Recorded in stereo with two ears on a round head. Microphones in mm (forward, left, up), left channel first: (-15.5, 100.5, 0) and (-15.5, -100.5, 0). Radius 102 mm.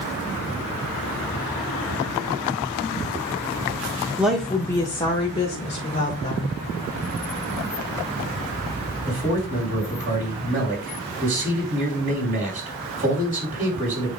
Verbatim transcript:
Life would be a sorry business without them. The fourth member of the party, Melik, was seated near the mainmast, folding some papers in a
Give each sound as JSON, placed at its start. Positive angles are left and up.
{"t": 4.2, "sound": "a woman speaking", "side_deg": -5, "distance_m": 0.9}
{"t": 9.1, "sound": "a man speaking", "side_deg": -35, "distance_m": 5.0}